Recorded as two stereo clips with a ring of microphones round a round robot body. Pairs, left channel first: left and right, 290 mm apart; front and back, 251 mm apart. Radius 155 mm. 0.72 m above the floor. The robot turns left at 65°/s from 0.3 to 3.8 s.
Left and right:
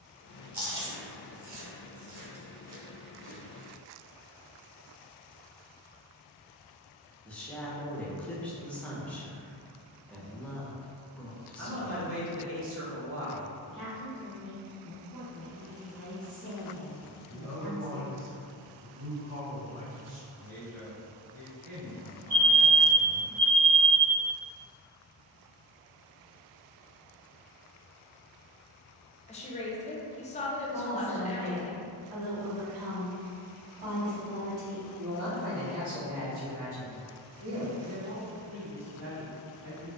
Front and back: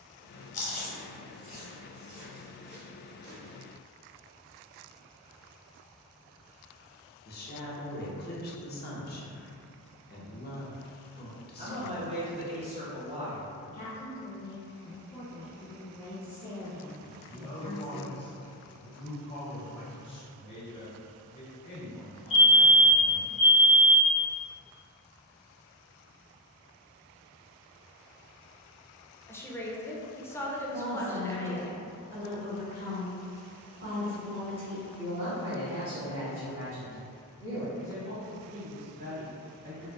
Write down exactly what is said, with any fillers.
The shadow eclipsed the sunshine, and love brought to I'm on my way to sorrow. the eighth circle. Why? Captain Corey, an appointment to be made to Salem. The other guards, the blue collar fighters. Major, is anyone on that airplane? As she raised it, he saw that it was flush and empty. A little overcome by this quality. You will not find a castle that has your magic. Here, we have all the ingredients to magic. Every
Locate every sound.
0.5 s chewing: 5° right, 0.7 m; by 3.4 s 170° left, 0.7 m
7.2 s a woman speaking: 5° left, 0.7 m
11.6 s a man speaking: 120° right, 1.0 m
13.7 s a woman speaking: 25° right, 1.7 m
17.0 s a man speaking: 45° right, 1.9 m
20.4 s a man speaking: 35° right, 1.8 m
22.3 s a fire alarm: 20° right, 1.4 m
29.3 s a woman speaking: 70° left, 0.6 m
30.7 s a woman speaking: 135° right, 1.9 m
35.0 s a man speaking: 100° right, 1.4 m
37.8 s a woman speaking: 125° right, 1.9 m